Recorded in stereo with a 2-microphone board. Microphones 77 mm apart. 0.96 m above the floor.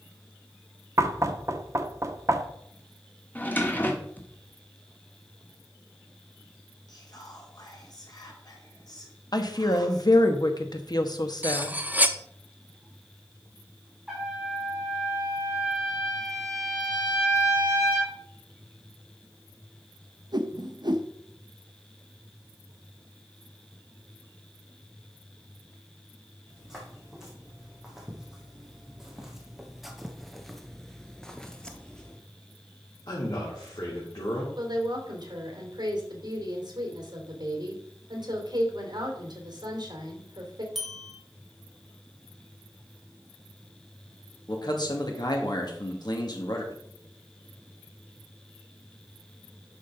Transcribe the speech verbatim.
I fear I'm very wicked to feel so sad. I'm not afraid of Dura. Well, they welcomed her and praised the beauty and sweetness of the baby, until Kate went out into the sunshine, her fit. We'll cut some of the guide wires from the planes and rudder.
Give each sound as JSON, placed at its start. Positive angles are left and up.
{"t": 1.0, "sound": "knocking", "side_deg": -40, "distance_m": 0.9}
{"t": 3.4, "sound": "a drawer", "side_deg": 25, "distance_m": 1.1}
{"t": 6.9, "sound": "whispering", "side_deg": 60, "distance_m": 2.5}
{"t": 9.3, "sound": "a woman speaking", "side_deg": 60, "distance_m": 1.0}
{"t": 11.4, "sound": "cutlery clinking", "side_deg": -25, "distance_m": 0.6}
{"t": 14.1, "sound": "a trumpet", "side_deg": -10, "distance_m": 3.5}
{"t": 20.3, "sound": "a whoosh", "side_deg": -65, "distance_m": 0.7}
{"t": 26.5, "sound": "footsteps", "side_deg": -5, "distance_m": 4.0}
{"t": 33.1, "sound": "a man speaking", "side_deg": 70, "distance_m": 3.0}
{"t": 34.6, "sound": "a woman speaking", "side_deg": -65, "distance_m": 3.0}
{"t": 40.8, "sound": "a bell", "side_deg": 0, "distance_m": 2.5}
{"t": 44.5, "sound": "a man speaking", "side_deg": 65, "distance_m": 1.9}